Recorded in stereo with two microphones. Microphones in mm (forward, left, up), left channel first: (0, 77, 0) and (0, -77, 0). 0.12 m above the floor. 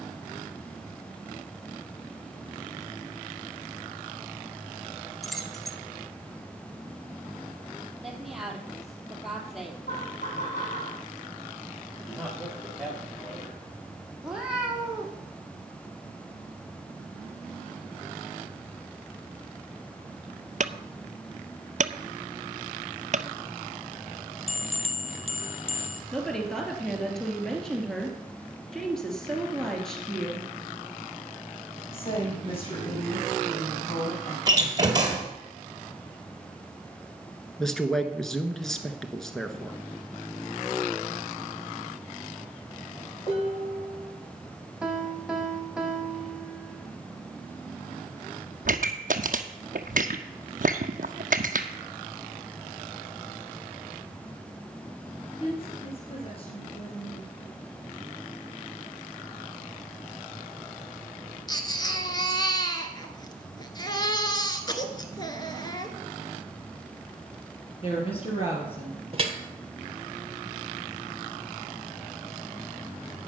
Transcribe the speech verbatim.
Let me out of this, for God's sake. Not good for the cabin. Nobody thought of Hannah until you mentioned her. James is so obliged to you. Say, Mister Mister Wegg resumed his spectacles, therefore. Here, Mister Robinson.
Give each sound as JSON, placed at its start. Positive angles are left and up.
{"t": 5.2, "sound": "keys jangling", "side_deg": 0, "distance_m": 1.2}
{"t": 8.0, "sound": "a woman speaking", "side_deg": 0, "distance_m": 2.5}
{"t": 9.9, "sound": "laughter", "side_deg": 55, "distance_m": 6.0}
{"t": 12.0, "sound": "a man speaking", "side_deg": 5, "distance_m": 5.0}
{"t": 14.2, "sound": "a cat meowing", "side_deg": -5, "distance_m": 3.0}
{"t": 20.6, "sound": "a clunk", "side_deg": -55, "distance_m": 0.5}
{"t": 24.5, "sound": "a bell", "side_deg": 40, "distance_m": 0.9}
{"t": 26.1, "sound": "a woman speaking", "side_deg": 5, "distance_m": 2.5}
{"t": 31.9, "sound": "a woman speaking", "side_deg": 40, "distance_m": 6.5}
{"t": 34.5, "sound": "a door slam", "side_deg": -25, "distance_m": 1.8}
{"t": 37.6, "sound": "a man speaking", "side_deg": 5, "distance_m": 1.3}
{"t": 43.3, "sound": "dishes clattering", "side_deg": 35, "distance_m": 6.5}
{"t": 44.8, "sound": "a piano", "side_deg": -5, "distance_m": 1.3}
{"t": 48.6, "sound": "a pop", "side_deg": -65, "distance_m": 0.8}
{"t": 55.4, "sound": "a woman speaking", "side_deg": 40, "distance_m": 3.0}
{"t": 61.5, "sound": "a baby crying", "side_deg": 25, "distance_m": 1.1}
{"t": 67.8, "sound": "a woman speaking", "side_deg": 40, "distance_m": 3.0}
{"t": 69.1, "sound": "dripping", "side_deg": -40, "distance_m": 1.4}